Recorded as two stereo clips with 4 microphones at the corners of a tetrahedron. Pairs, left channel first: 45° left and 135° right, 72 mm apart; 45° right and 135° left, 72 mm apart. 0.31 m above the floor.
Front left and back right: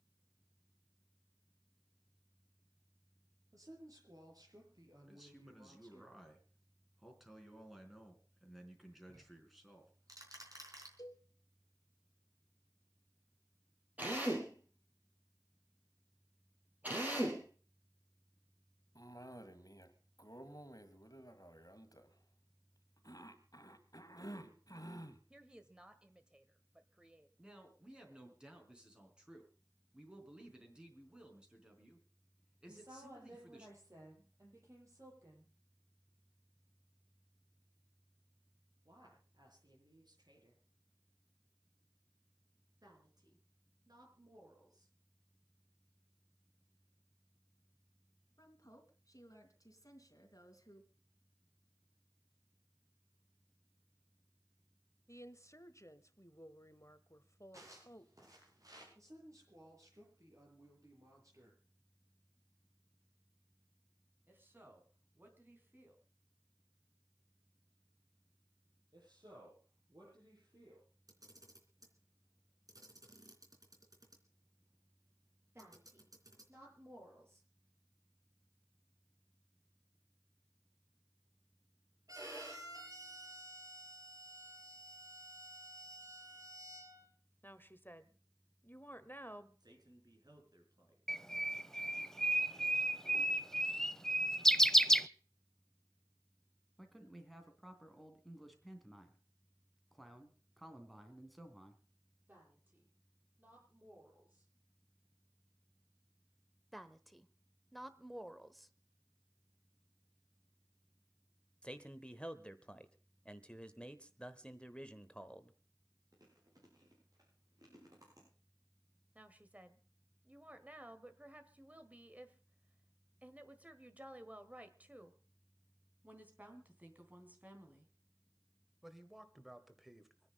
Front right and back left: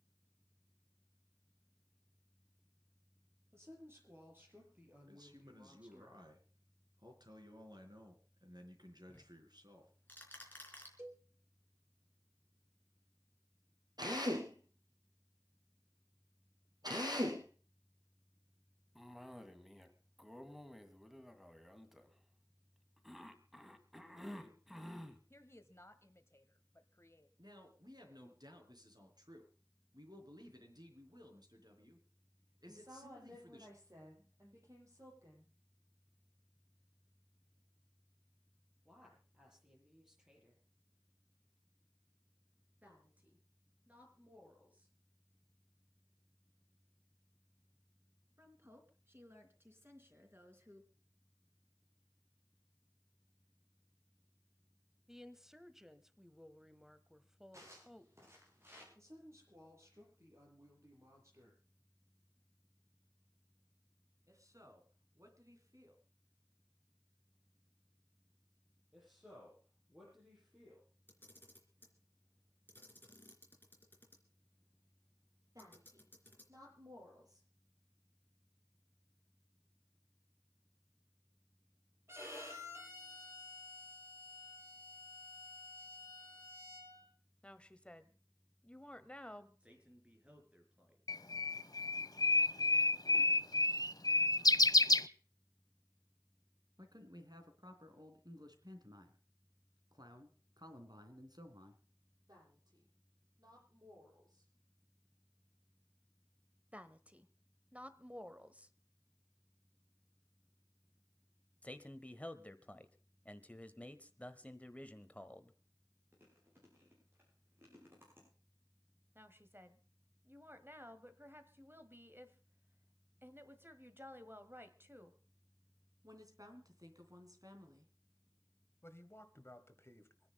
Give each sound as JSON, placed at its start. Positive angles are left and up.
{"t": 3.5, "sound": "a man speaking", "azimuth_deg": -170, "distance_m": 6.5}
{"t": 5.1, "sound": "a man speaking", "azimuth_deg": 135, "distance_m": 4.0}
{"t": 9.1, "sound": "ticking", "azimuth_deg": -110, "distance_m": 4.5}
{"t": 11.0, "sound": "a cowbell", "azimuth_deg": 80, "distance_m": 3.0}
{"t": 14.0, "sound": "a drill", "azimuth_deg": 160, "distance_m": 4.5}
{"t": 18.9, "sound": "a cough", "azimuth_deg": 50, "distance_m": 2.0}
{"t": 25.3, "sound": "a woman speaking", "azimuth_deg": -65, "distance_m": 1.2}
{"t": 27.4, "sound": "a man speaking", "azimuth_deg": 150, "distance_m": 4.0}
{"t": 32.7, "sound": "a woman speaking", "azimuth_deg": 180, "distance_m": 9.0}
{"t": 38.9, "sound": "a woman speaking", "azimuth_deg": -145, "distance_m": 8.5}
{"t": 42.8, "sound": "a woman speaking", "azimuth_deg": -160, "distance_m": 5.5}
{"t": 48.4, "sound": "a woman speaking", "azimuth_deg": 80, "distance_m": 3.5}
{"t": 55.1, "sound": "a woman speaking", "azimuth_deg": 55, "distance_m": 1.1}
{"t": 57.5, "sound": "footsteps", "azimuth_deg": -175, "distance_m": 7.0}
{"t": 59.0, "sound": "a man speaking", "azimuth_deg": -175, "distance_m": 8.0}
{"t": 64.3, "sound": "a man speaking", "azimuth_deg": 170, "distance_m": 3.5}
{"t": 68.9, "sound": "a man speaking", "azimuth_deg": -150, "distance_m": 9.5}
{"t": 71.1, "sound": "a camera shutter", "azimuth_deg": -105, "distance_m": 3.0}
{"t": 75.5, "sound": "a woman speaking", "azimuth_deg": 170, "distance_m": 6.5}
{"t": 82.1, "sound": "a violin", "azimuth_deg": -175, "distance_m": 4.5}
{"t": 87.4, "sound": "a woman speaking", "azimuth_deg": 15, "distance_m": 1.2}
{"t": 89.6, "sound": "a man speaking", "azimuth_deg": -150, "distance_m": 4.5}
{"t": 91.1, "sound": "a bird", "azimuth_deg": -40, "distance_m": 0.5}
{"t": 96.8, "sound": "a man speaking", "azimuth_deg": 135, "distance_m": 2.5}
{"t": 102.3, "sound": "a woman speaking", "azimuth_deg": 160, "distance_m": 9.0}
{"t": 106.7, "sound": "a woman speaking", "azimuth_deg": 135, "distance_m": 1.0}
{"t": 111.6, "sound": "a man speaking", "azimuth_deg": -10, "distance_m": 1.1}
{"t": 116.1, "sound": "chewing", "azimuth_deg": -165, "distance_m": 9.0}
{"t": 119.2, "sound": "a woman speaking", "azimuth_deg": 170, "distance_m": 1.7}
{"t": 126.0, "sound": "a woman speaking", "azimuth_deg": 160, "distance_m": 3.5}
{"t": 128.8, "sound": "a man speaking", "azimuth_deg": -50, "distance_m": 1.6}